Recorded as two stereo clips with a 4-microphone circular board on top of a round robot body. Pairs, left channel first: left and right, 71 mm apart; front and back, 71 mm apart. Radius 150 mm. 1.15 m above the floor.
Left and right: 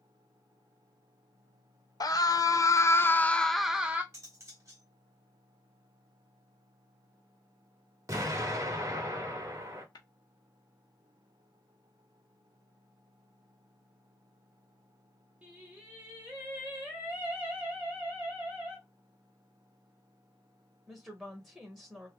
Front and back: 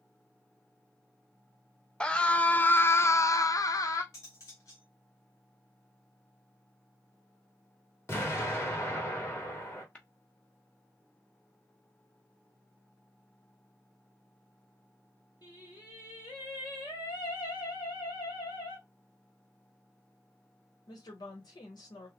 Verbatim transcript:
Mister Bonteen snorked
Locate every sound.
2.0 s a scream: 80° left, 1.2 m; by 4.0 s 25° right, 0.9 m
4.1 s cutlery clinking: 45° right, 1.9 m
8.1 s an explosion: 55° right, 1.8 m
9.9 s tapping: 70° left, 0.7 m
15.4 s singing: 25° right, 0.7 m
20.9 s a woman speaking: 10° right, 1.0 m